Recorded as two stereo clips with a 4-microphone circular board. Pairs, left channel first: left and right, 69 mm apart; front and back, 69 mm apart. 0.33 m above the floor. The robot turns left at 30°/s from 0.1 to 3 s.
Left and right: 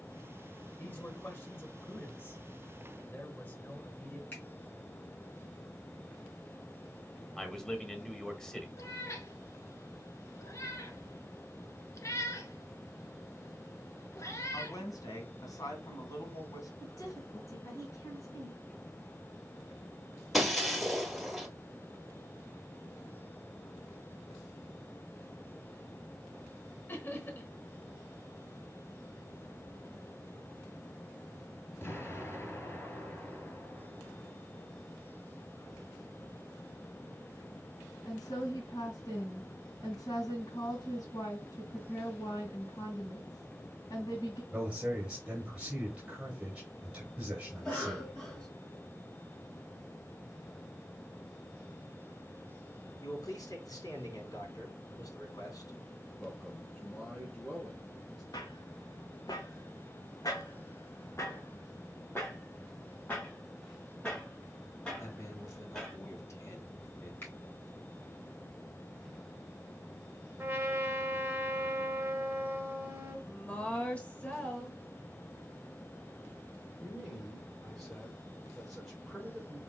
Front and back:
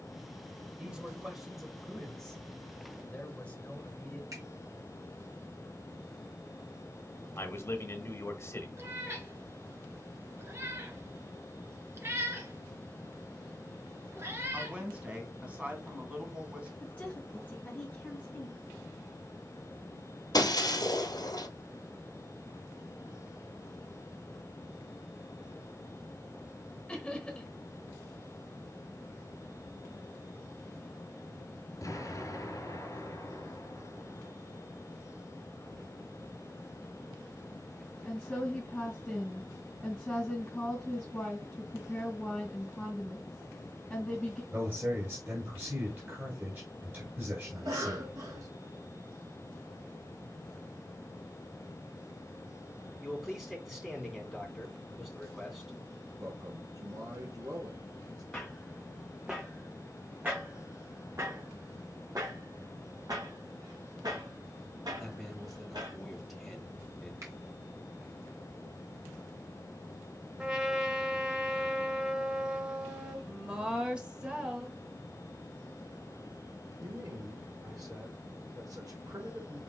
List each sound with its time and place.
0.8 s a man speaking: 115° left, 1.2 m; by 4.2 s 50° left, 1.2 m
4.3 s a finger snap: 150° left, 3 m
7.4 s a man speaking: 10° left, 1.3 m
8.8 s a cat meowing: 130° left, 1.4 m
14.5 s a woman speaking: 110° left, 2 m
16.8 s a woman speaking: 65° left, 2.5 m
20.3 s breaking glass: straight ahead, 1.3 m
26.9 s laughter: 65° left, 1.1 m
31.8 s an explosion: 35° left, 1.6 m
38.0 s a woman speaking: 75° left, 2.5 m
44.5 s a man speaking: 150° right, 1.7 m
47.5 s a cough: 170° left, 3 m
53.0 s a man speaking: 95° left, 2.5 m
56.2 s a man speaking: 170° left, 3 m
58.3 s footsteps: 80° left, 1.6 m; by 66.0 s 170° left, 3.5 m
65.0 s a man speaking: 90° left, 1.7 m
67.2 s a finger snap: 145° left, 3 m
70.4 s a trumpet: 115° right, 1.0 m
73.3 s a woman speaking: 120° left, 1.0 m
76.8 s a man speaking: straight behind, 3.5 m